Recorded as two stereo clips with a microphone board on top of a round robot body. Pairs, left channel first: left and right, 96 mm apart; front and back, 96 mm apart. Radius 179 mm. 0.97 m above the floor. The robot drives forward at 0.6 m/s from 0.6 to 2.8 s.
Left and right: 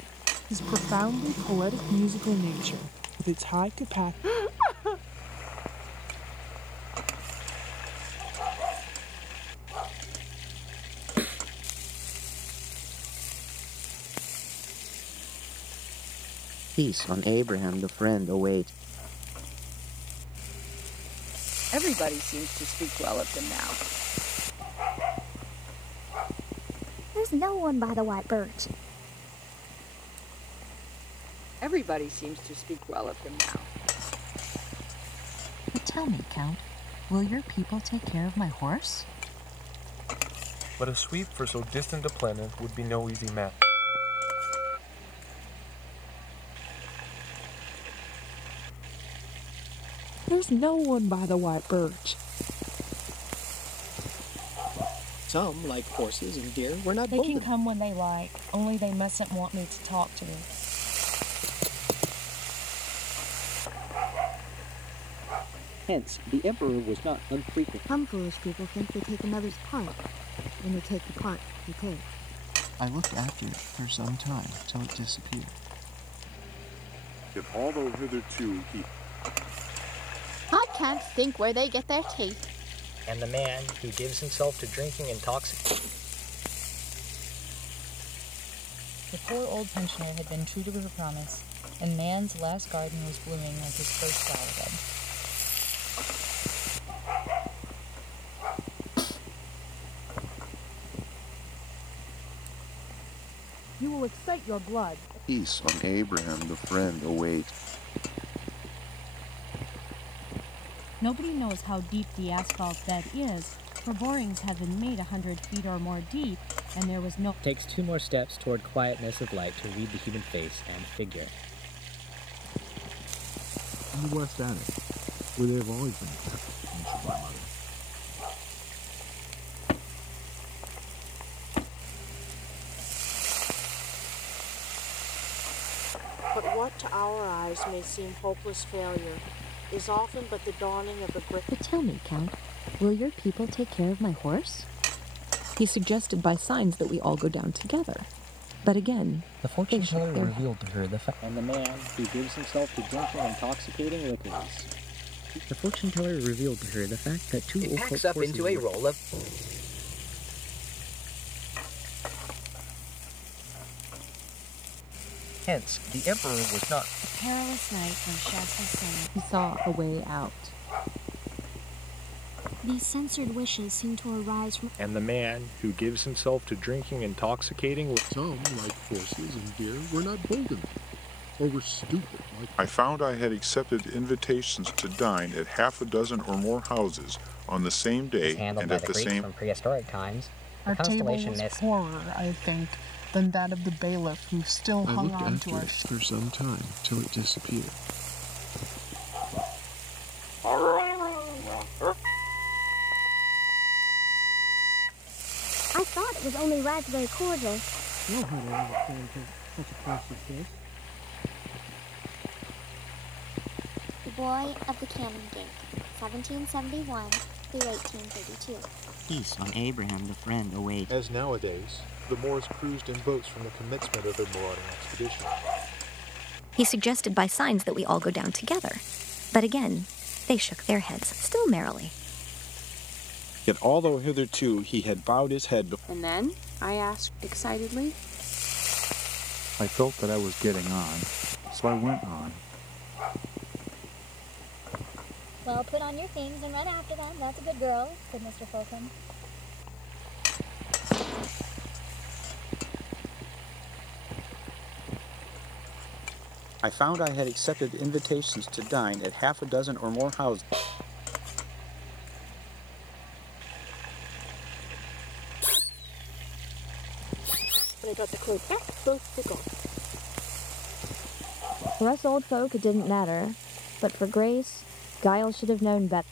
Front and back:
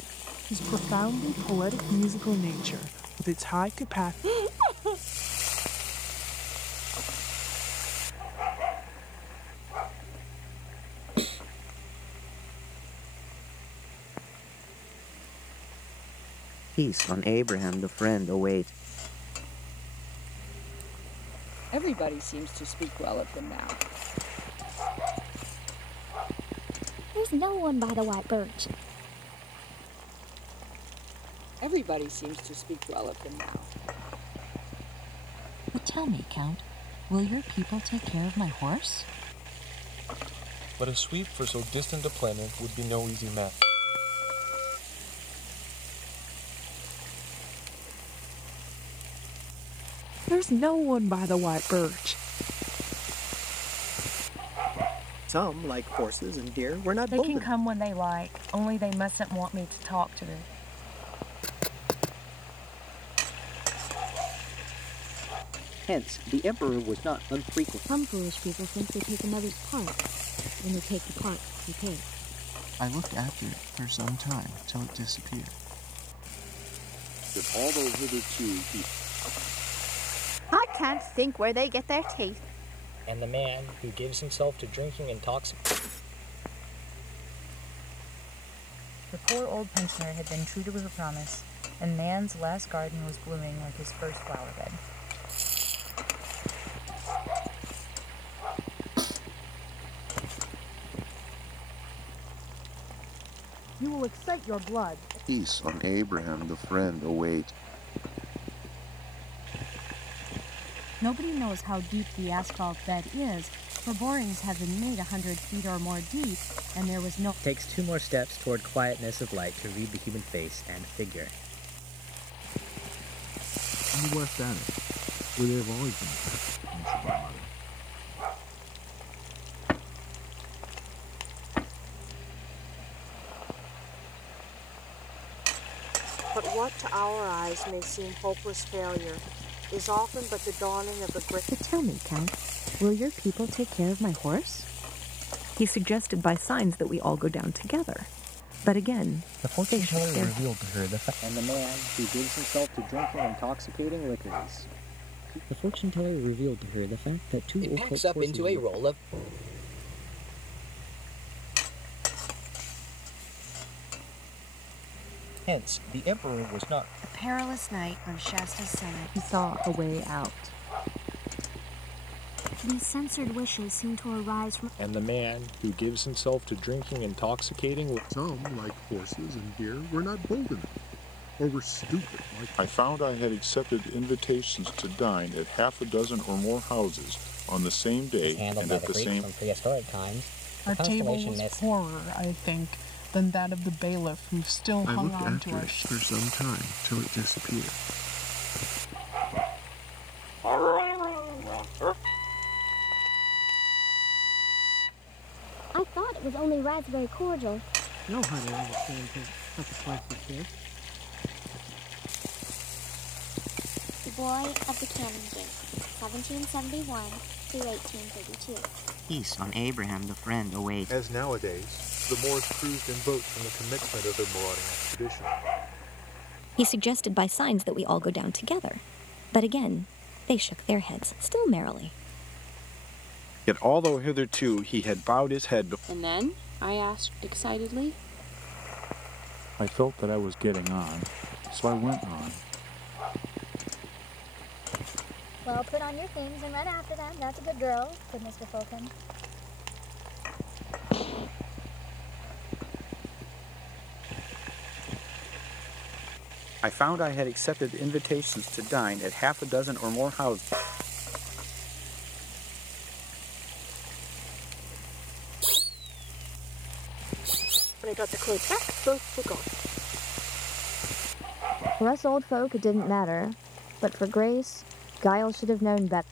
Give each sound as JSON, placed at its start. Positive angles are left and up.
{"t": 0.5, "sound": "a woman speaking", "azimuth_deg": -30}
{"t": 4.2, "sound": "laughter", "azimuth_deg": 170}
{"t": 11.2, "sound": "a snare drum", "azimuth_deg": -165}
{"t": 16.8, "sound": "a man speaking", "azimuth_deg": -55}
{"t": 21.7, "sound": "a woman speaking", "azimuth_deg": -5}
{"t": 27.1, "sound": "a woman speaking", "azimuth_deg": -145}
{"t": 31.6, "sound": "a woman speaking", "azimuth_deg": -170}
{"t": 35.7, "sound": "a woman speaking", "azimuth_deg": 145}
{"t": 40.8, "sound": "a man speaking", "azimuth_deg": 160}
{"t": 43.6, "sound": "a bell", "azimuth_deg": -20}
{"t": 50.3, "sound": "a woman speaking", "azimuth_deg": 95}
{"t": 55.3, "sound": "a man speaking", "azimuth_deg": 115}
{"t": 57.1, "sound": "a woman speaking", "azimuth_deg": -105}
{"t": 61.4, "sound": "writing", "azimuth_deg": -80}
{"t": 65.9, "sound": "a man speaking", "azimuth_deg": -80}
{"t": 67.9, "sound": "a woman speaking", "azimuth_deg": 150}
{"t": 72.8, "sound": "a man speaking", "azimuth_deg": -130}
{"t": 77.3, "sound": "a man speaking", "azimuth_deg": -155}
{"t": 80.5, "sound": "a woman speaking", "azimuth_deg": -125}
{"t": 83.1, "sound": "a man speaking", "azimuth_deg": -170}
{"t": 85.7, "sound": "a gunshot", "azimuth_deg": -90}
{"t": 89.1, "sound": "a woman speaking", "azimuth_deg": -115}
{"t": 95.3, "sound": "a dropped coin", "azimuth_deg": 165}
{"t": 99.0, "sound": "a snare drum", "azimuth_deg": 135}
{"t": 103.8, "sound": "a woman speaking", "azimuth_deg": 50}
{"t": 105.3, "sound": "a man speaking", "azimuth_deg": 135}
{"t": 111.0, "sound": "a woman speaking", "azimuth_deg": 125}
{"t": 117.4, "sound": "a man speaking", "azimuth_deg": -125}
{"t": 123.9, "sound": "a man speaking", "azimuth_deg": -50}
{"t": 129.7, "sound": "a drawer", "azimuth_deg": 75}
{"t": 136.3, "sound": "a woman speaking", "azimuth_deg": 125}
{"t": 141.5, "sound": "a woman speaking", "azimuth_deg": 125}
{"t": 145.6, "sound": "a woman speaking", "azimuth_deg": -65}
{"t": 149.4, "sound": "a man speaking", "azimuth_deg": -125}
{"t": 151.2, "sound": "a man speaking", "azimuth_deg": -125}
{"t": 155.5, "sound": "a man speaking", "azimuth_deg": 175}
{"t": 157.6, "sound": "a man speaking", "azimuth_deg": 165}
{"t": 159.1, "sound": "an explosion", "azimuth_deg": 135}
{"t": 165.5, "sound": "a man speaking", "azimuth_deg": 170}
{"t": 167.0, "sound": "a woman speaking", "azimuth_deg": 95}
{"t": 169.2, "sound": "a woman speaking", "azimuth_deg": -130}
{"t": 172.6, "sound": "a woman speaking", "azimuth_deg": -70}
{"t": 174.8, "sound": "a man speaking", "azimuth_deg": -15}
{"t": 178.1, "sound": "a man speaking", "azimuth_deg": -60}
{"t": 182.6, "sound": "a man speaking", "azimuth_deg": 0}
{"t": 188.2, "sound": "a man speaking", "azimuth_deg": 175}
{"t": 190.7, "sound": "a woman speaking", "azimuth_deg": -40}
{"t": 194.9, "sound": "a man speaking", "azimuth_deg": -65}
{"t": 200.4, "sound": "a dog barking", "azimuth_deg": 45}
{"t": 202.0, "sound": "a trumpet", "azimuth_deg": -25}
{"t": 205.7, "sound": "a woman speaking", "azimuth_deg": 30}
{"t": 208.1, "sound": "a man speaking", "azimuth_deg": -105}
{"t": 214.1, "sound": "a woman speaking", "azimuth_deg": -40}
{"t": 219.1, "sound": "a man speaking", "azimuth_deg": 95}
{"t": 220.9, "sound": "a man speaking", "azimuth_deg": -55}
{"t": 226.6, "sound": "a woman speaking", "azimuth_deg": 5}
{"t": 233.5, "sound": "a man speaking", "azimuth_deg": 75}
{"t": 235.9, "sound": "a woman speaking", "azimuth_deg": 145}
{"t": 239.6, "sound": "a man speaking", "azimuth_deg": -140}
{"t": 245.4, "sound": "a woman speaking", "azimuth_deg": -55}
{"t": 250.9, "sound": "a gunshot", "azimuth_deg": -5}
{"t": 256.6, "sound": "a man speaking", "azimuth_deg": -120}
{"t": 260.5, "sound": "a snare drum", "azimuth_deg": -110}
{"t": 265.4, "sound": "a siren", "azimuth_deg": 160}
{"t": 267.8, "sound": "a woman speaking", "azimuth_deg": 90}
{"t": 271.8, "sound": "a woman speaking", "azimuth_deg": 55}